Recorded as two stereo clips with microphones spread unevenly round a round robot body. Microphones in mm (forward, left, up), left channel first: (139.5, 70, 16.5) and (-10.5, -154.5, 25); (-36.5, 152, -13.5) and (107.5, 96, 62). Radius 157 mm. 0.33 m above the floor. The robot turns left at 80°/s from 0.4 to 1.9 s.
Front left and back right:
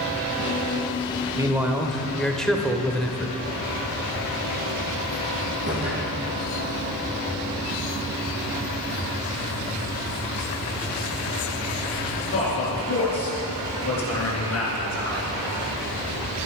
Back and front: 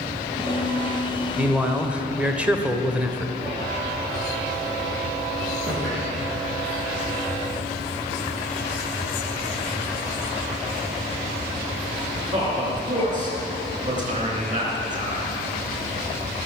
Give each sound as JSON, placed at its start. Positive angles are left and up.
{"t": 1.4, "sound": "a man speaking", "azimuth_deg": 180, "distance_m": 0.9}
{"t": 5.6, "sound": "a whoosh", "azimuth_deg": -75, "distance_m": 5.5}
{"t": 12.3, "sound": "a man speaking", "azimuth_deg": 25, "distance_m": 4.5}